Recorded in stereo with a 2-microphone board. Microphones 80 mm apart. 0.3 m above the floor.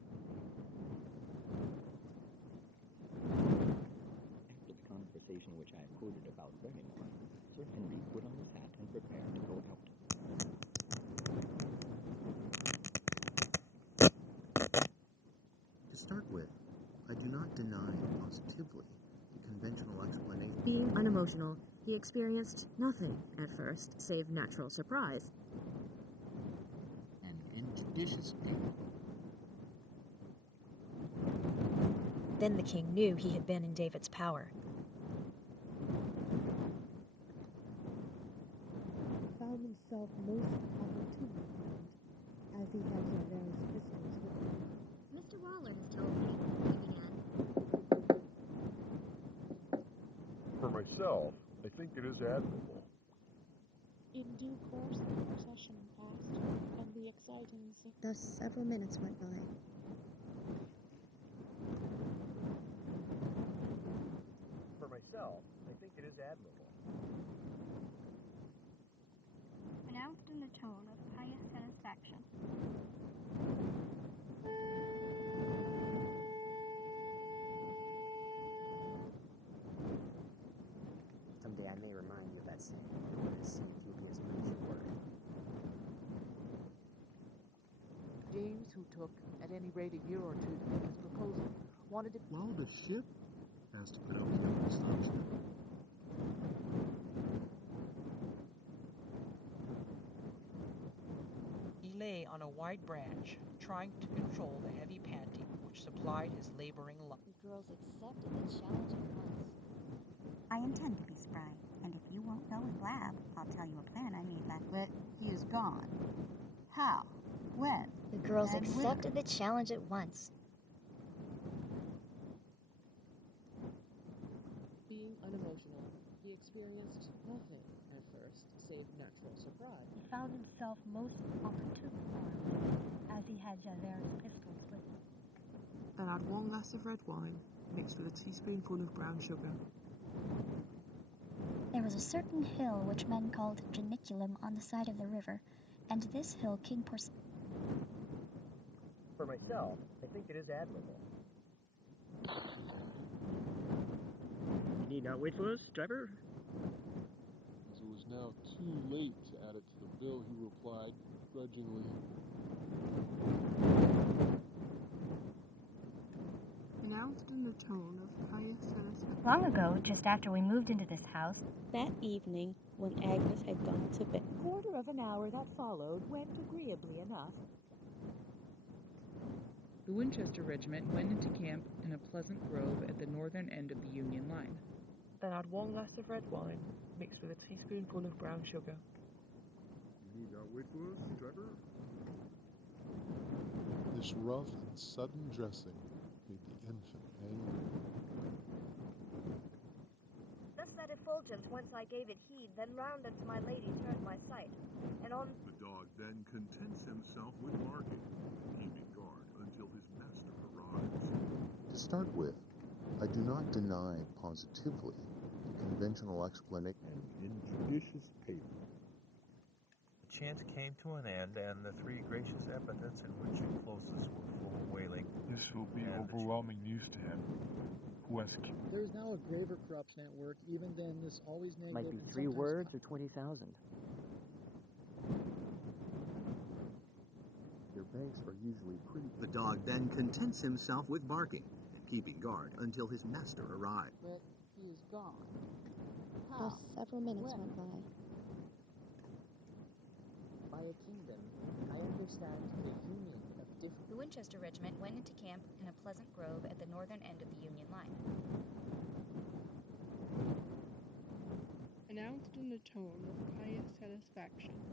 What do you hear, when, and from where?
4.5 s a man speaking: 20° right (ahead or behind)
10.1 s tearing paper: 35° left (ahead or behind)
15.9 s a man speaking: 50° right (ahead or behind)
20.6 s a woman speaking: 45° right (ahead or behind)
27.2 s a man speaking: 60° right (ahead or behind)
32.4 s a woman speaking: 5° left (ahead or behind)
39.2 s a woman speaking: 40° left (ahead or behind)
45.1 s a woman speaking: 70° right (ahead or behind)
47.4 s knocking: 65° right (ahead or behind)
50.6 s a man speaking: 25° left (ahead or behind)
54.1 s a woman speaking: 75° right (ahead or behind)
58.0 s a woman speaking: 50° left (ahead or behind)
64.8 s a man speaking: 25° left (ahead or behind)
69.9 s a woman speaking: 25° left (ahead or behind)
74.4 s a flute: 75° right (ahead or behind)
81.4 s a man speaking: 55° right (ahead or behind)
88.3 s a woman speaking: 10° right (ahead or behind)
92.3 s a man speaking: 65° right (ahead or behind)
101.8 s a woman speaking: centre (ahead or behind)
107.3 s a woman speaking: centre (ahead or behind)
110.5 s a woman speaking: 35° left (ahead or behind)
114.7 s a woman speaking: 45° right (ahead or behind)
118.1 s a woman speaking: 10° left (ahead or behind)
124.9 s a woman speaking: 70° right (ahead or behind)
129.9 s a woman speaking: 15° right (ahead or behind)
136.0 s a woman speaking: 40° right (ahead or behind)
141.7 s a woman speaking: 5° left (ahead or behind)
149.2 s a man speaking: 30° left (ahead or behind)
152.2 s a gunshot: 65° right (ahead or behind)
154.8 s a man speaking: 15° right (ahead or behind)
157.7 s a man speaking: 75° right (ahead or behind)
166.8 s a woman speaking: 50° right (ahead or behind)
169.2 s a woman speaking: 25° right (ahead or behind)
171.7 s a woman speaking: centre (ahead or behind)
174.3 s a woman speaking: 40° right (ahead or behind)
179.9 s a woman speaking: 15° left (ahead or behind)
185.2 s a woman speaking: 20° right (ahead or behind)
190.0 s a man speaking: 40° left (ahead or behind)
193.9 s a man speaking: centre (ahead or behind)
200.6 s a woman speaking: 30° left (ahead or behind)
205.4 s a man speaking: 35° left (ahead or behind)
211.7 s a man speaking: 55° right (ahead or behind)
216.8 s a man speaking: 40° left (ahead or behind)
220.0 s a man speaking: 35° left (ahead or behind)
225.3 s a man speaking: 25° left (ahead or behind)
228.6 s a man speaking: 65° right (ahead or behind)
231.7 s a man speaking: 20° right (ahead or behind)
237.8 s a man speaking: 40° right (ahead or behind)
239.2 s a man speaking: 45° right (ahead or behind)
244.0 s a woman speaking: 80° right
246.4 s a woman speaking: 70° right (ahead or behind)
250.5 s a man speaking: 70° right (ahead or behind)
253.9 s a woman speaking: 10° left (ahead or behind)
261.9 s a woman speaking: 5° left (ahead or behind)